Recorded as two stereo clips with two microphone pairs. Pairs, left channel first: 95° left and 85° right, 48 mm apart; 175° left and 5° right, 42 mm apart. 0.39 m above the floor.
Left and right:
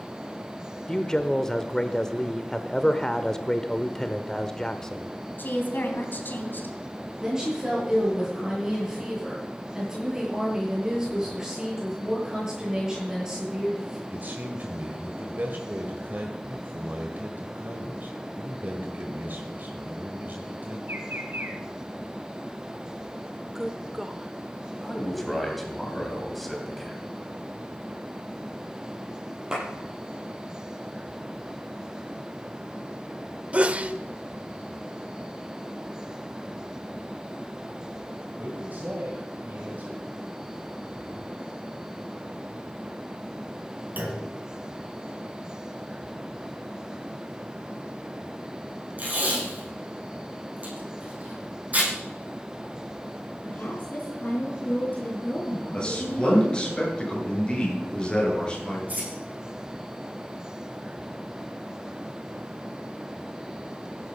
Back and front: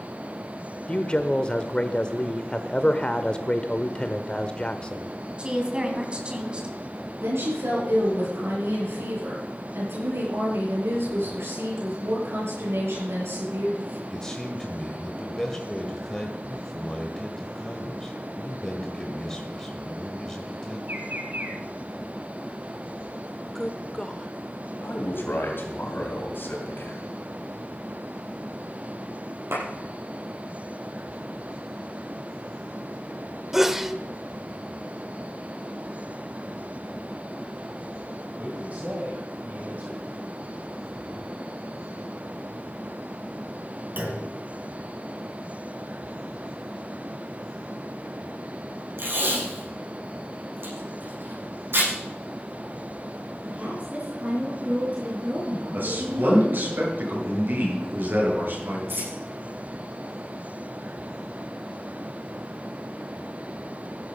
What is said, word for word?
Few generals as great as Lee have ever had as great a lieutenant as Jackson. She is very much changed. Then she fell ill with Crimean fever, and through the army the news was received with more consternation than severe defeat. It seemed to me that the best way to thank me for my attentive kindness would have been to give me a specimen of her music attention. Good God. I will try tomorrow, said the cat. A splendid spectacle indeed was that of our spider.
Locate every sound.
0.9 s a man speaking: 155° left, 0.8 m
5.4 s a woman speaking: 55° left, 3 m
7.2 s a woman speaking: 10° right, 7.5 m
14.1 s a man speaking: 115° right, 1.5 m
20.9 s a bird: 45° right, 3 m
23.5 s a woman speaking: 145° right, 1.0 m
24.8 s a man speaking: straight behind, 2.5 m
29.5 s a clap: 15° right, 8.5 m
33.5 s a sneeze: 80° right, 1.1 m
38.4 s a man speaking: 45° right, 1.9 m
44.0 s a clunk: 40° right, 3 m
49.0 s tape being pulled: 30° right, 8 m
53.5 s a woman speaking: 45° left, 5.5 m
55.7 s a man speaking: 25° left, 7.5 m
58.9 s a dropped coin: 35° right, 9 m